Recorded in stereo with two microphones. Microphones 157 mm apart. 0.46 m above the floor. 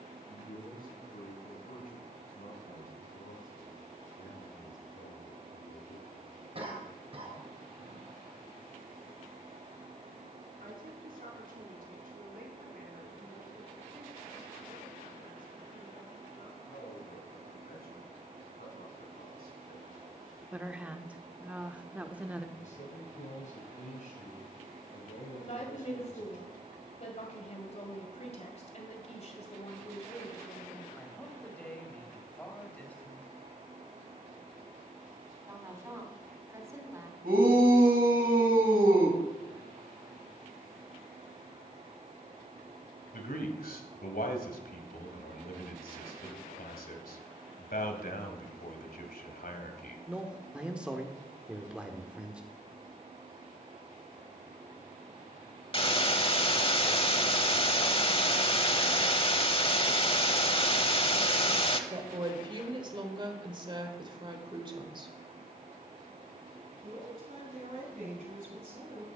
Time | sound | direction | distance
0.3 | a man speaking | 65° left (ahead or behind) | 5 m
3.0 | a man speaking | 60° left (ahead or behind) | 6 m
6.5 | a cough | 40° right (ahead or behind) | 4 m
10.6 | a woman speaking | 65° right (ahead or behind) | 4 m
16.7 | a man speaking | 75° left (ahead or behind) | 5 m
20.5 | a woman speaking | 10° right (ahead or behind) | 0.8 m
22.6 | a man speaking | 55° left (ahead or behind) | 6 m
25.4 | a woman speaking | 45° left (ahead or behind) | 2.5 m
31.0 | a man speaking | 10° left (ahead or behind) | 2.5 m
35.5 | a woman speaking | 20° right (ahead or behind) | 2.5 m
37.2 | a shout | 70° right (ahead or behind) | 4 m
43.1 | a man speaking | 70° left (ahead or behind) | 2 m
50.1 | a man speaking | 5° right (ahead or behind) | 1.4 m
55.7 | a hiss | 35° left (ahead or behind) | 0.9 m
61.9 | a woman speaking | 30° right (ahead or behind) | 1.7 m
66.8 | a man speaking | 65° right (ahead or behind) | 4 m